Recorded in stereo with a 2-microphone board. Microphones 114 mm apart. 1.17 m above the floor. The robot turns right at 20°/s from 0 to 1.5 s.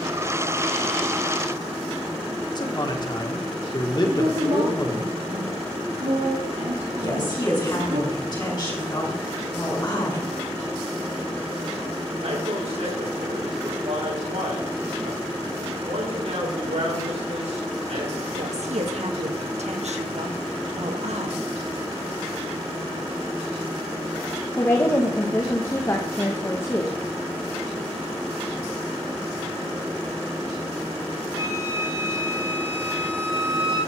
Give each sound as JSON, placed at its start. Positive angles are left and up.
{"t": 2.5, "sound": "a man speaking", "side_deg": 40, "distance_m": 1.5}
{"t": 4.0, "sound": "a woman speaking", "side_deg": -80, "distance_m": 2.5}
{"t": 7.0, "sound": "a woman speaking", "side_deg": 40, "distance_m": 6.0}
{"t": 12.2, "sound": "a man speaking", "side_deg": -70, "distance_m": 4.5}
{"t": 18.4, "sound": "a woman speaking", "side_deg": -75, "distance_m": 1.5}
{"t": 24.6, "sound": "a woman speaking", "side_deg": 25, "distance_m": 1.0}
{"t": 31.4, "sound": "a flute", "side_deg": -55, "distance_m": 7.5}